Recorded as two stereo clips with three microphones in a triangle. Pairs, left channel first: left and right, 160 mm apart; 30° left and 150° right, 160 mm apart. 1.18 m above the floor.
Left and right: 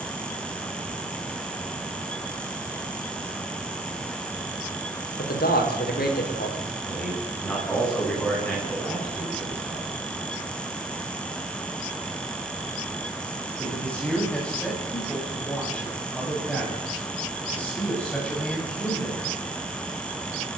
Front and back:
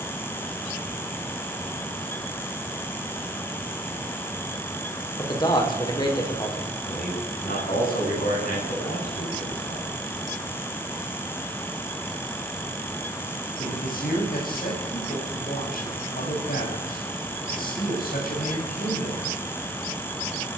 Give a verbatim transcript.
But the dogs were the great difficulty. They not also require an actual math teacher. If Vizier had set people to watch the other battles to see if such a man came there,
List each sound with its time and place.
5.2 s a man speaking: 90° left, 4.5 m
6.9 s a man speaking: 10° left, 10 m
13.6 s a man speaking: 10° left, 9.5 m